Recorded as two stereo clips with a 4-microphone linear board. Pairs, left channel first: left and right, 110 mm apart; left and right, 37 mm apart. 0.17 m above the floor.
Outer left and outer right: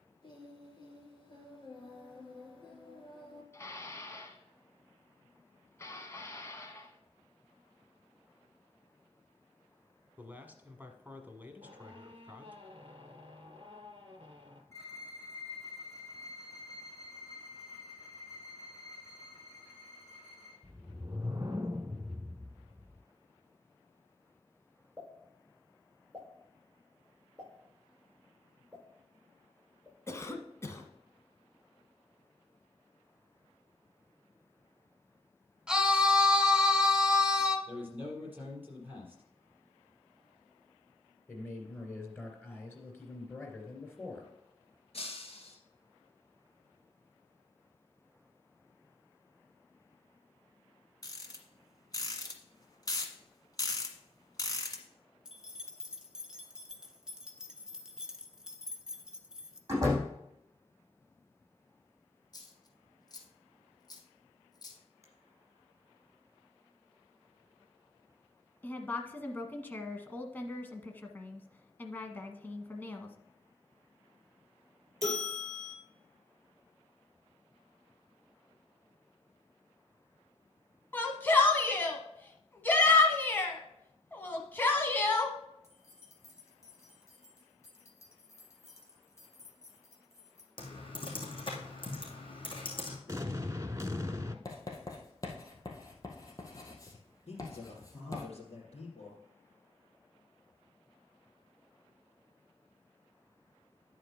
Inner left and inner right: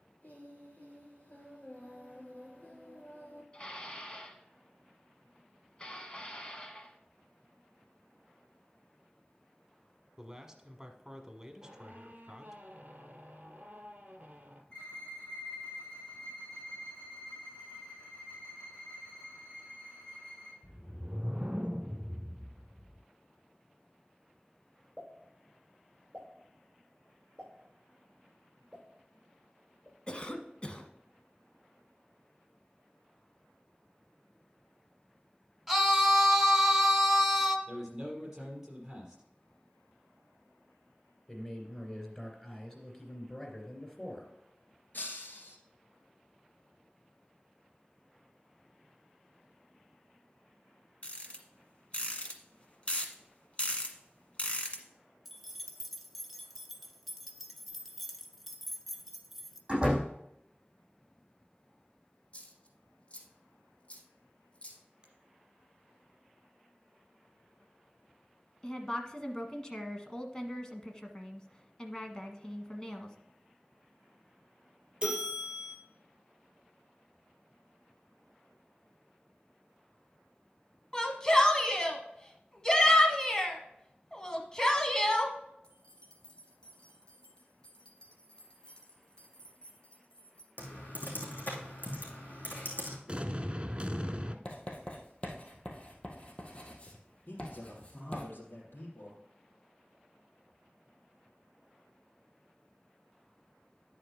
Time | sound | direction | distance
0.2 | singing | 45° left (ahead or behind) | 3.5 m
3.5 | dishes clattering | 25° left (ahead or behind) | 1.0 m
10.2 | a man speaking | 15° right (ahead or behind) | 1.1 m
11.6 | a squeak | 45° right (ahead or behind) | 1.3 m
14.7 | a violin | 25° left (ahead or behind) | 3.5 m
20.6 | a whoosh | 30° right (ahead or behind) | 0.9 m
25.0 | a pop | centre (ahead or behind) | 5.5 m
30.1 | a cough | 25° left (ahead or behind) | 1.4 m
35.7 | a scream | 5° right (ahead or behind) | 1.0 m
37.7 | a man speaking | 15° right (ahead or behind) | 4.5 m
41.3 | a man speaking | 15° left (ahead or behind) | 2.5 m
44.9 | breaking glass | 65° left (ahead or behind) | 2 m
51.0 | a rattle | 35° left (ahead or behind) | 1.6 m
55.2 | keys jangling | 5° right (ahead or behind) | 1.2 m
59.7 | a door slam | 30° right (ahead or behind) | 5.5 m
62.3 | a dropped coin | 35° left (ahead or behind) | 1.9 m
65.0 | a finger snap | 25° right (ahead or behind) | 2.5 m
68.6 | a woman speaking | 20° left (ahead or behind) | 1.2 m
75.0 | a bell | 30° right (ahead or behind) | 2.5 m
80.9 | a shout | 20° left (ahead or behind) | 1.0 m
85.6 | keys jangling | 25° left (ahead or behind) | 2 m
90.6 | typing on a keyboard | 50° left (ahead or behind) | 3 m
93.1 | an explosion | 30° right (ahead or behind) | 0.7 m
94.5 | writing | 30° left (ahead or behind) | 2 m
97.3 | a man speaking | 70° left (ahead or behind) | 3 m